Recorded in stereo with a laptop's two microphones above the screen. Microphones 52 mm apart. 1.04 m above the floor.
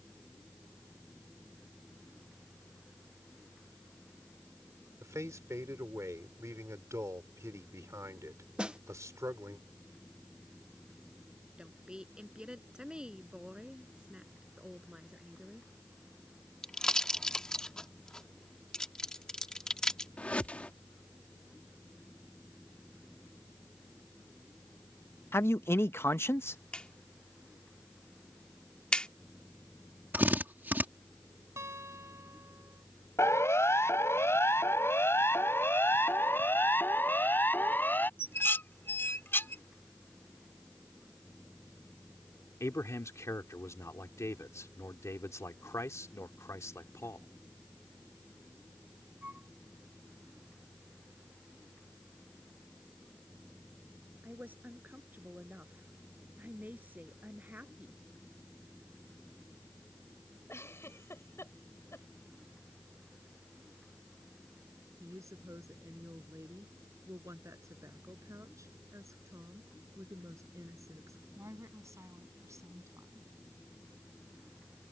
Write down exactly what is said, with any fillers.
The face faded away, leaving a dull pity behind it, a struggling... Don't be impudent to me, boy, snapped the old miser angrily. Have you any conscience? Abraham's character was not like David's, nor David's like Christ's, nor Christ like Paul. I was uncomfortable enough. I may say unhappy. Do you suppose that any old lady will want that tobacco pouch? Asked Tom, with the most innocent expression. Margaret was silent for some time.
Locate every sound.
5.0 s a man speaking: 85° right
8.6 s a snare drum: 20° right (ahead or behind)
11.6 s a woman speaking: 15° right (ahead or behind)
16.6 s a pop: 15° left (ahead or behind)
20.2 s a whoosh: 25° left (ahead or behind)
25.3 s a man speaking: 55° left (ahead or behind)
26.7 s a clap: 20° left (ahead or behind)
30.1 s a drill: 40° right (ahead or behind)
31.6 s a guitar: 75° right (ahead or behind)
33.2 s a siren: 65° left (ahead or behind); by 38.1 s 40° left (ahead or behind)
38.2 s dishes clattering: 50° left (ahead or behind)
42.6 s a man speaking: 75° left (ahead or behind)
49.2 s a flute: 30° right (ahead or behind)
54.2 s a woman speaking: 35° right (ahead or behind)
60.5 s a giggle: 60° left (ahead or behind)
65.0 s a woman speaking: 90° right
71.3 s a woman speaking: 80° right